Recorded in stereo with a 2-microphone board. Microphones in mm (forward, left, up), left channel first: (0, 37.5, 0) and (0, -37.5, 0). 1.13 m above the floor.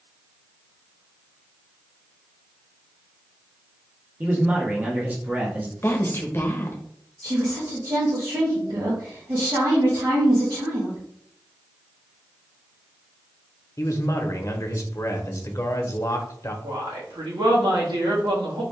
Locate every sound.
4.2 s a man speaking: 25° right (ahead or behind), 1.2 m
5.8 s a woman speaking: 30° left (ahead or behind), 0.9 m
7.2 s a woman speaking: 75° right (ahead or behind), 1.5 m
13.8 s a man speaking: 40° left (ahead or behind), 0.9 m
16.6 s a woman speaking: 85° right, 1.8 m